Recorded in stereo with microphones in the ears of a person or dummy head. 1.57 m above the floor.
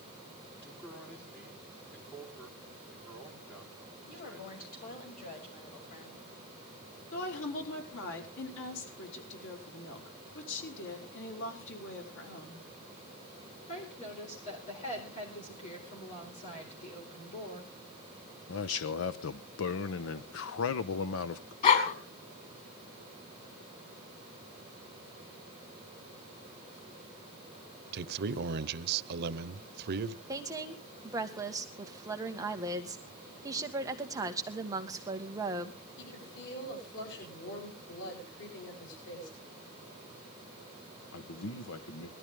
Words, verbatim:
Took her on his knee and told her in her own tongue, "You are born to toil and drudge, my little friend." So I humbled my pride and asked Bridget to go for the milk, which she did in a lofty way of her own. Frank noticed that the head had disappeared from alongside the open door. I shall have to burn an incredible amount of... Take three oranges, a lemon, three of... Fainting, breathless, with fluttering eyelids, he shivered at the touch of the monk's floating robe. He could feel a flush of warm blood creeping up his face. I believe I could make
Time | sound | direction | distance
0.5 | a man speaking | 10° left (ahead or behind) | 4.5 m
4.1 | a woman speaking | 50° left (ahead or behind) | 6.5 m
7.1 | a woman speaking | 70° left (ahead or behind) | 4.5 m
13.7 | a woman speaking | 40° left (ahead or behind) | 5 m
18.5 | a man speaking | 70° left (ahead or behind) | 0.8 m
21.6 | a dog barking | 45° left (ahead or behind) | 5 m
27.9 | a man speaking | 60° right (ahead or behind) | 0.8 m
30.3 | a woman speaking | 20° right (ahead or behind) | 1.6 m
36.0 | a woman speaking | 65° left (ahead or behind) | 8.5 m
41.1 | a man speaking | 75° left (ahead or behind) | 1.5 m